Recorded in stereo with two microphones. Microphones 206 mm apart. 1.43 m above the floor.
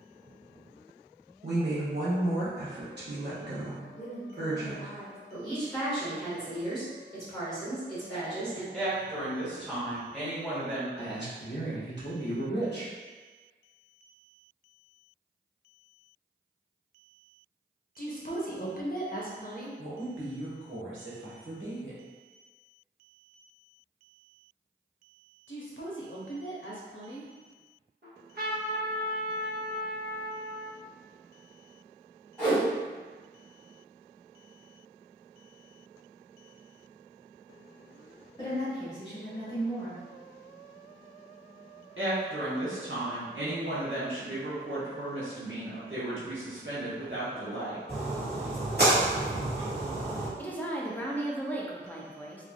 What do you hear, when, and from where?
1.4 s a woman speaking: 60° right (ahead or behind), 0.7 m
3.9 s a woman speaking: 30° left (ahead or behind), 0.9 m
5.3 s a woman speaking: 5° left (ahead or behind), 1.7 m
8.7 s a woman speaking: 5° left (ahead or behind), 1.9 m
11.0 s a man speaking: 60° left (ahead or behind), 1.1 m
18.0 s a woman speaking: 45° left (ahead or behind), 0.6 m
19.8 s a woman speaking: 80° right, 1.3 m
25.5 s a woman speaking: 75° left (ahead or behind), 0.7 m
28.0 s a trumpet: 50° right (ahead or behind), 0.8 m
32.4 s a whoosh: 5° left (ahead or behind), 1.9 m
38.4 s a woman speaking: 20° left (ahead or behind), 1.7 m
42.0 s a woman speaking: 80° right, 1.0 m
47.9 s a splash: 55° right (ahead or behind), 1.5 m
50.4 s a woman speaking: 10° left (ahead or behind), 0.5 m